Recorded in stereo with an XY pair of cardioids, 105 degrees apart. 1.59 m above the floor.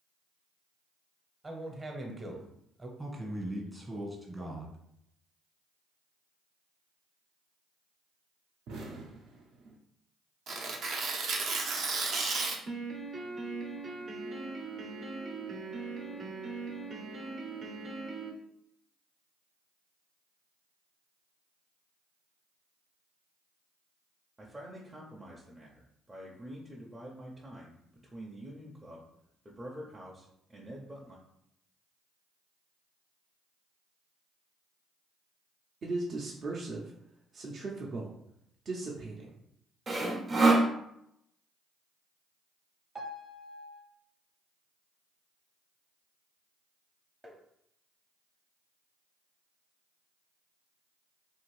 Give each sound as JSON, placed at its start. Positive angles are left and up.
{"t": 1.4, "sound": "a man speaking", "azimuth_deg": -25, "distance_m": 0.9}
{"t": 3.0, "sound": "a man speaking", "azimuth_deg": -20, "distance_m": 1.1}
{"t": 8.7, "sound": "an explosion", "azimuth_deg": -70, "distance_m": 0.7}
{"t": 10.5, "sound": "tearing paper", "azimuth_deg": -65, "distance_m": 0.7}
{"t": 12.7, "sound": "a piano", "azimuth_deg": -40, "distance_m": 0.8}
{"t": 24.4, "sound": "a man speaking", "azimuth_deg": -15, "distance_m": 0.6}
{"t": 35.8, "sound": "a man speaking", "azimuth_deg": -45, "distance_m": 0.6}
{"t": 39.9, "sound": "sawing", "azimuth_deg": -35, "distance_m": 0.7}
{"t": 43.0, "sound": "a piano", "azimuth_deg": -25, "distance_m": 0.8}
{"t": 47.2, "sound": "tapping", "azimuth_deg": -10, "distance_m": 0.7}